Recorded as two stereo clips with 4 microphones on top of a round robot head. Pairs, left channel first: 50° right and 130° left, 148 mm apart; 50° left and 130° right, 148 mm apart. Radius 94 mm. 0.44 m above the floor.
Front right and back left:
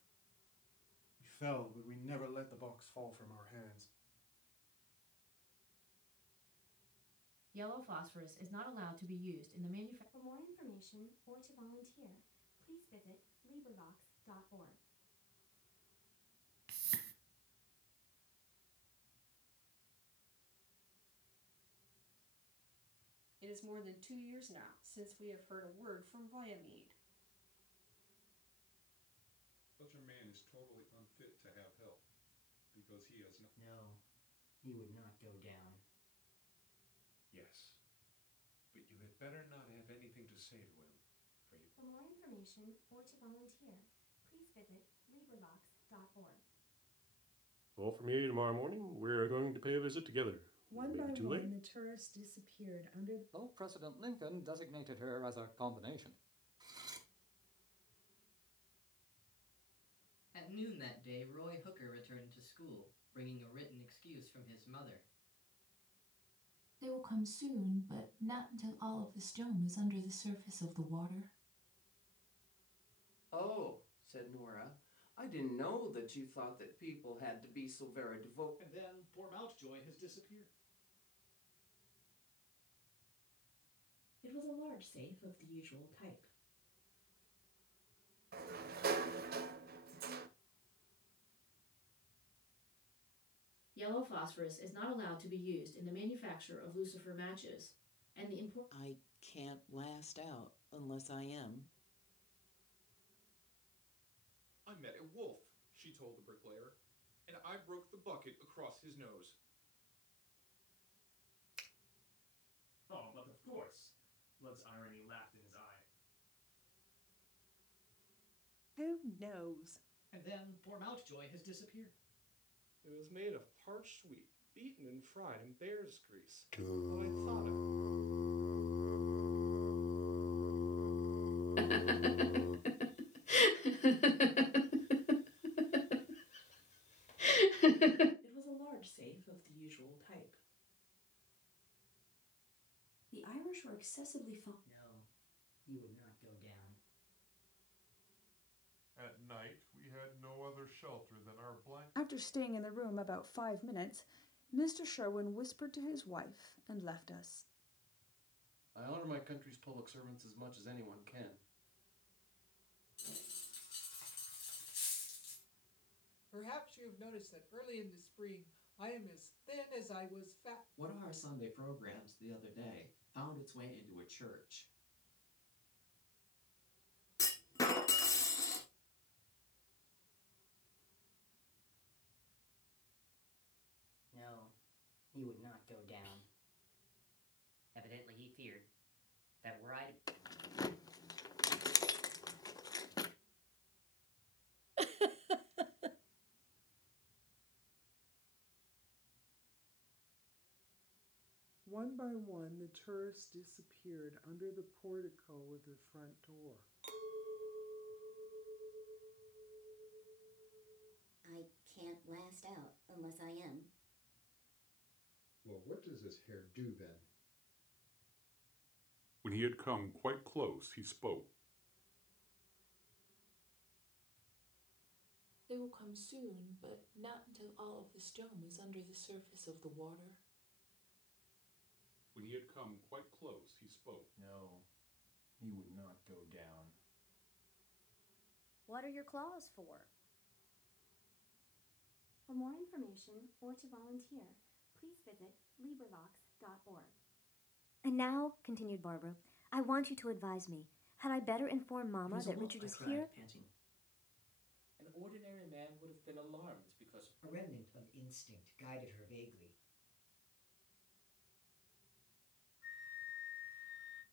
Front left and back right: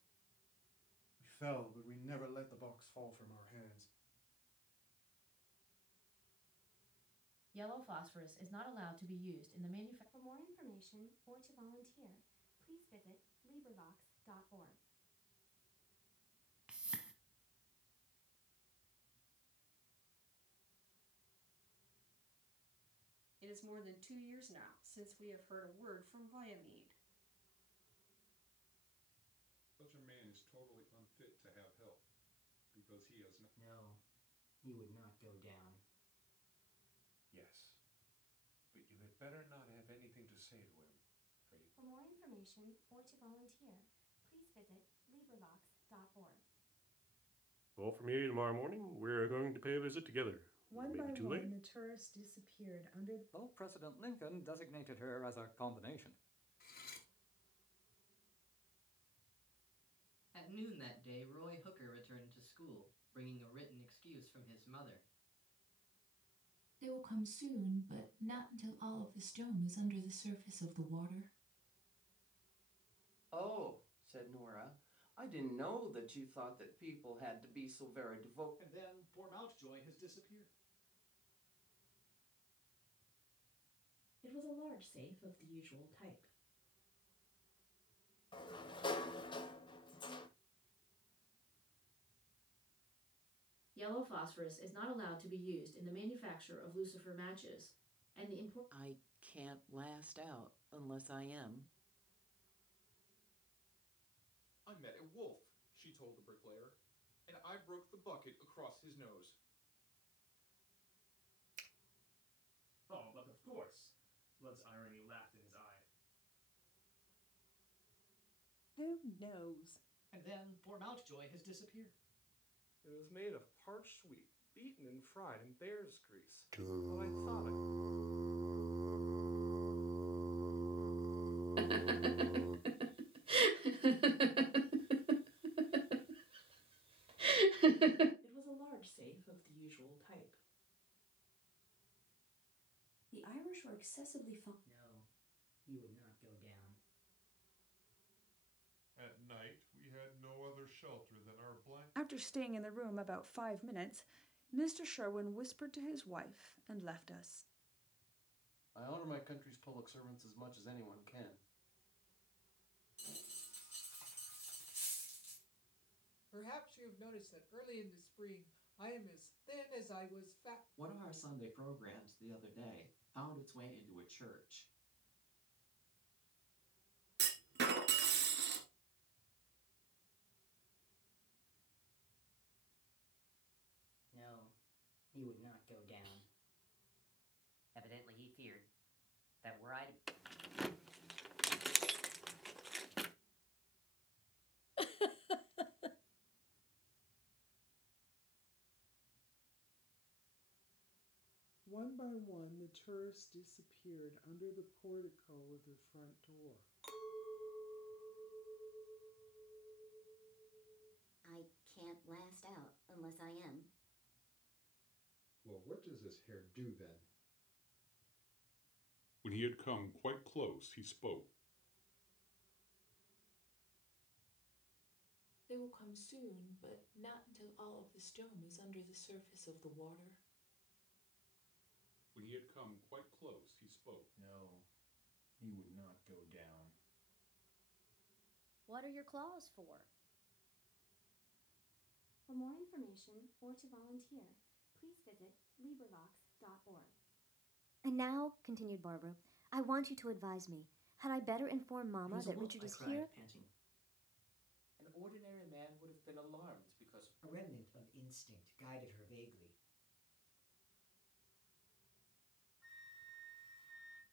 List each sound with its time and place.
1.2 s a man speaking: 25° right, 3.5 m; by 3.9 s 20° left, 2.5 m
7.5 s a woman speaking: 150° left, 3.5 m
10.1 s a woman speaking: 30° right, 4 m
16.7 s a whoosh: 150° left, 0.8 m
23.4 s a woman speaking: straight behind, 3.5 m
29.8 s a man speaking: 45° right, 8 m
33.6 s a man speaking: 15° right, 6 m
37.3 s a man speaking: 55° right, 3 m
41.8 s a woman speaking: 35° right, 4 m
47.8 s a man speaking: 160° left, 1.2 m
50.7 s a woman speaking: 150° left, 2.5 m
53.3 s a man speaking: 110° left, 1.2 m
56.6 s cutlery clinking: 65° left, 1.6 m
60.3 s a man speaking: 30° right, 5.5 m
66.8 s a woman speaking: 170° right, 3 m
73.3 s a woman speaking: 45° right, 3.5 m
78.6 s a man speaking: 15° right, 3.5 m
84.2 s a woman speaking: 35° right, 7 m
88.3 s a sliding door: 110° left, 0.7 m
93.8 s a woman speaking: 30° right, 6.5 m
98.7 s a woman speaking: 50° right, 1.0 m
104.7 s a man speaking: 110° left, 2.5 m
111.6 s a finger snap: 145° right, 1.8 m
112.9 s a man speaking: 55° right, 5 m
118.8 s a woman speaking: 45° left, 0.9 m
120.1 s a man speaking: 35° right, 4.5 m
122.8 s a man speaking: 125° left, 1.7 m
126.5 s singing: 65° right, 1.2 m
131.6 s laughter: 80° right, 2.5 m
138.2 s a woman speaking: 25° right, 7.5 m
143.1 s a woman speaking: 25° right, 3.5 m
144.7 s a man speaking: 50° right, 6 m
149.0 s a man speaking: 160° right, 2.5 m
151.9 s a woman speaking: 45° right, 0.8 m
158.8 s a man speaking: 120° left, 2.5 m
163.0 s a dropped coin: 45° right, 7 m
166.3 s a woman speaking: 5° right, 2 m
170.8 s a woman speaking: 30° right, 5.5 m
177.2 s a clunk: 120° right, 1.7 m
184.1 s a man speaking: 5° left, 2.5 m
186.0 s whispering: 120° right, 1.0 m
187.8 s a man speaking: 155° left, 3 m
190.1 s keys jangling: 40° right, 0.6 m
194.8 s a giggle: 95° left, 0.5 m
201.7 s a woman speaking: 55° left, 0.9 m
206.8 s a clink: 140° left, 1.3 m
211.2 s a woman speaking: 135° left, 2 m
215.4 s a man speaking: 35° right, 7.5 m
219.2 s a man speaking: 55° left, 1.1 m
225.5 s a woman speaking: 85° left, 2 m
232.2 s a man speaking: 175° right, 2 m
234.2 s a man speaking: 175° right, 2.5 m
238.7 s a woman speaking: 105° right, 1.0 m
242.3 s a woman speaking: 15° left, 1.5 m
247.8 s a woman speaking: 100° right, 0.7 m
252.1 s a man speaking: 30° right, 4.5 m
254.8 s a man speaking: 170° left, 3 m
257.2 s a man speaking: 15° right, 5.5 m
262.6 s a flute: 40° right, 1.6 m